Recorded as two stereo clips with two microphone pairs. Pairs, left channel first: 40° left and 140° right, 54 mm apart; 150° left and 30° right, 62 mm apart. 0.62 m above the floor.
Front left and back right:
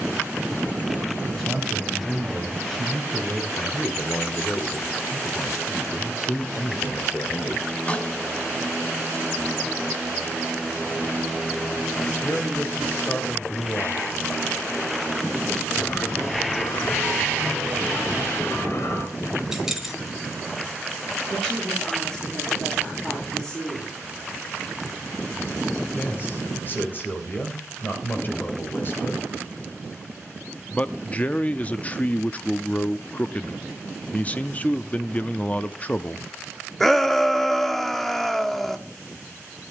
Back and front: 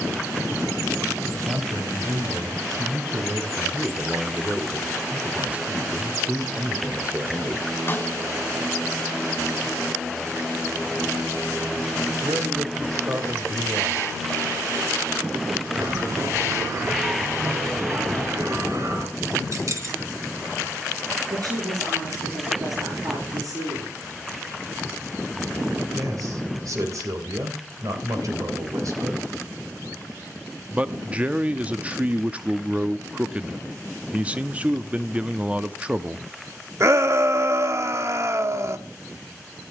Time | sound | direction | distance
1.4 | a man speaking | 50° right | 4 m
3.6 | a man speaking | 35° left | 2 m
7.9 | a snare drum | 100° left | 2.5 m
12.2 | a man speaking | 10° right | 2 m
15.8 | a bell | 5° left | 3 m
19.5 | keys jangling | 60° right | 1.6 m
21.3 | a woman speaking | 40° right | 8 m
25.9 | a man speaking | 10° right | 3 m
30.7 | a man speaking | 15° left | 0.6 m
36.8 | a shout | 45° right | 1.0 m